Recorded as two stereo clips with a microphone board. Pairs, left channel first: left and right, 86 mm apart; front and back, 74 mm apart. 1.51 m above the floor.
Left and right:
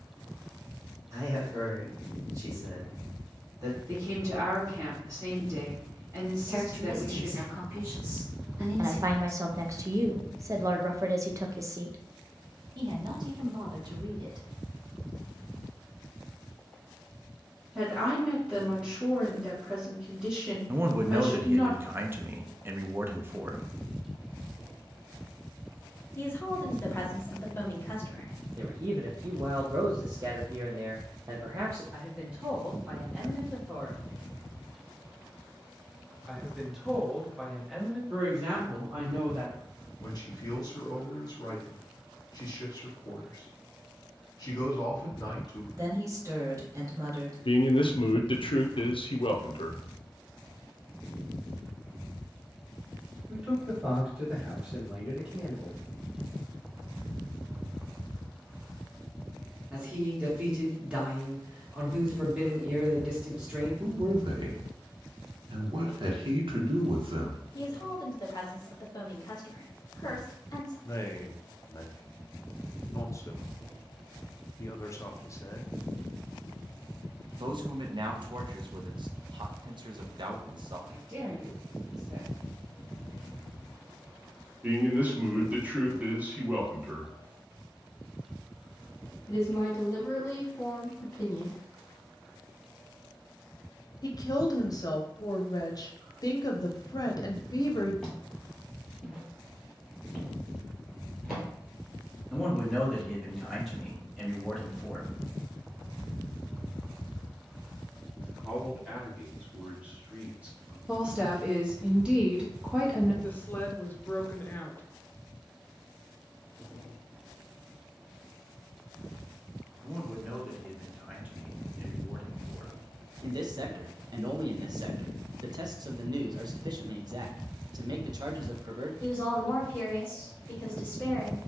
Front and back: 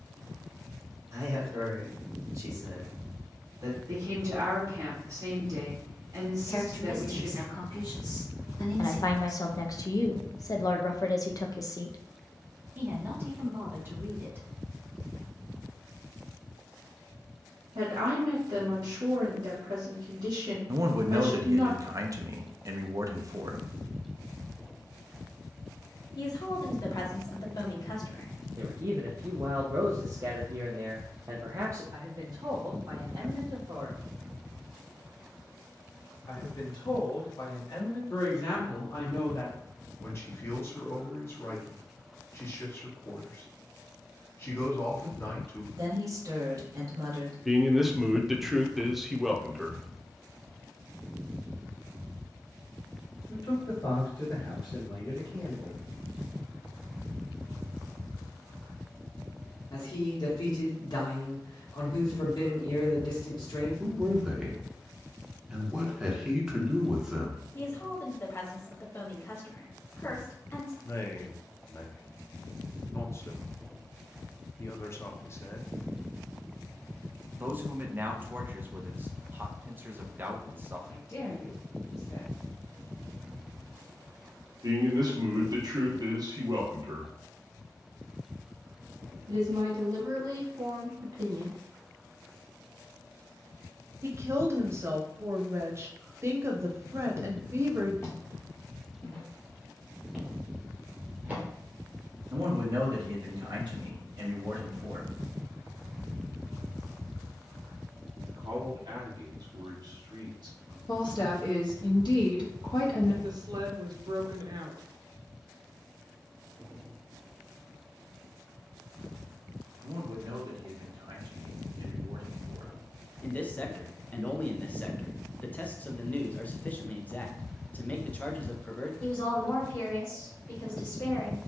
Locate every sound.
1.1 s a man speaking: 135° right, 1.9 m
3.9 s a woman speaking: 140° right, 1.9 m
6.5 s a woman speaking: 25° right, 1.0 m
8.8 s a woman speaking: 40° right, 0.5 m
12.8 s a woman speaking: 120° right, 1.1 m
17.8 s a woman speaking: 165° right, 1.9 m
20.7 s a man speaking: 150° right, 0.5 m
26.1 s a woman speaking: 30° left, 0.9 m
28.6 s a man speaking: 135° right, 0.6 m
31.9 s a man speaking: 160° right, 1.7 m
36.3 s a man speaking: straight ahead, 1.2 m
38.1 s a man speaking: 45° right, 0.9 m
40.0 s a man speaking: 55° left, 1.3 m
45.8 s a woman speaking: 140° right, 1.2 m
47.5 s a man speaking: 90° left, 0.5 m
53.3 s a man speaking: 10° right, 1.6 m
59.7 s a man speaking: 15° right, 1.3 m
63.8 s a man speaking: 100° right, 1.0 m
67.5 s a woman speaking: 50° left, 1.1 m
70.8 s a man speaking: 45° left, 0.6 m
77.4 s a man speaking: 115° right, 0.6 m
80.9 s a woman speaking: 45° right, 1.2 m
84.6 s a man speaking: 160° right, 1.0 m
89.3 s a woman speaking: 155° left, 1.0 m
94.0 s a woman speaking: 130° left, 0.7 m
98.0 s footsteps: 10° left, 1.8 m; by 101.5 s 170° right, 1.6 m
102.3 s a man speaking: 175° right, 1.9 m
108.2 s a man speaking: 165° right, 1.7 m
110.9 s a woman speaking: 10° right, 1.1 m
113.2 s a woman speaking: 160° left, 0.7 m
119.8 s a man speaking: 165° right, 1.1 m
123.2 s a man speaking: 65° right, 0.6 m
129.0 s a woman speaking: 30° left, 1.4 m